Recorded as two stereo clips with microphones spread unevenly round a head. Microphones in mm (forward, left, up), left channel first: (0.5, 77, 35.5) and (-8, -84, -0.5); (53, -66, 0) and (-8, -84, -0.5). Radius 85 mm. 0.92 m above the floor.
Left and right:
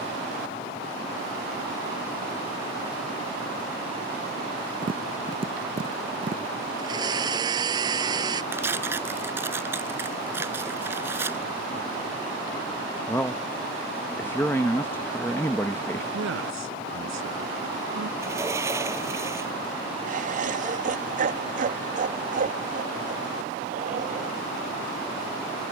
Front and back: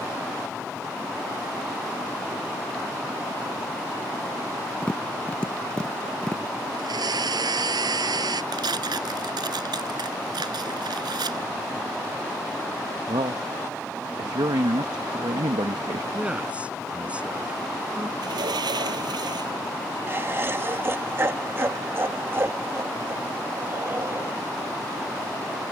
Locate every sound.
4.8 s tapping: 55° right
6.8 s a blender: 160° right
8.5 s tearing paper: 170° right
13.1 s a man speaking: 170° left
16.1 s a man speaking: 95° right
18.2 s a sliding door: 170° right
20.1 s laughter: 115° right